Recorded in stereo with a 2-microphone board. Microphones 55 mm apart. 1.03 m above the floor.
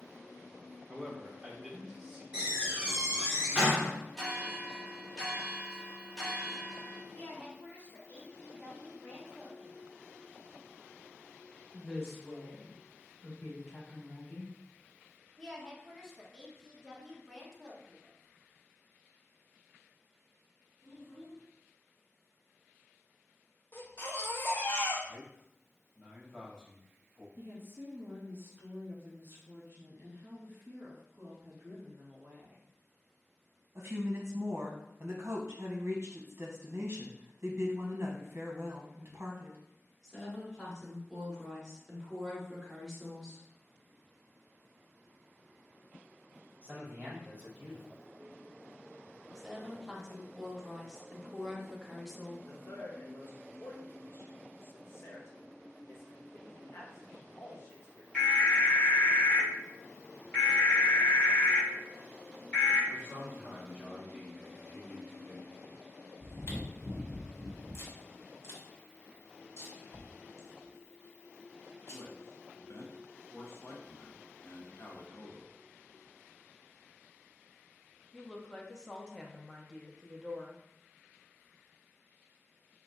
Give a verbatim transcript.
However, I didn't see. This way, repeated Captain Maggie. We are headquarters for A P W Brand Television. Nine thousand. He had soon learned the story of the misfortune and how the fear of Quill had driven them away. A few minutes more, and the coach, having reached its destination, they bid one another farewell and parted. Serve on a platter of boiled rice and pour over a curry sauce. Some of the anecdotes are beautiful. Serve on a platter of boiled rice and pour over a curry sauce. The third and most important piece of sincerity is absolutely all Shakespeare. For some time, John Dean continued to think. You look like a salt hammer, my dear Theodora.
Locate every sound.
0.9 s a man speaking: centre (ahead or behind), 0.9 m
2.3 s a door slam: 20° right (ahead or behind), 1.0 m
4.1 s a bell: 10° left (ahead or behind), 1.4 m
7.1 s a woman speaking: 20° left (ahead or behind), 2 m
11.7 s a woman speaking: 10° right (ahead or behind), 1.8 m
15.4 s a woman speaking: 5° left (ahead or behind), 1.3 m
20.8 s a child speaking: 10° right (ahead or behind), 1.9 m
23.7 s a baby crying: 40° left (ahead or behind), 0.9 m
25.1 s a man speaking: 15° right (ahead or behind), 2.5 m
27.4 s a woman speaking: 45° right (ahead or behind), 1.3 m
33.8 s a woman speaking: 45° right (ahead or behind), 0.9 m
40.0 s a woman speaking: 10° left (ahead or behind), 2 m
46.6 s a man speaking: 25° right (ahead or behind), 2.0 m
49.4 s a woman speaking: 10° right (ahead or behind), 0.9 m
52.5 s a man speaking: 55° left (ahead or behind), 1.2 m
58.1 s an alarm: 15° left (ahead or behind), 2 m
62.9 s a man speaking: 15° left (ahead or behind), 1.7 m
66.2 s chewing: 60° left (ahead or behind), 1.4 m
71.9 s a man speaking: 60° left (ahead or behind), 1.2 m
78.1 s a woman speaking: 10° left (ahead or behind), 0.5 m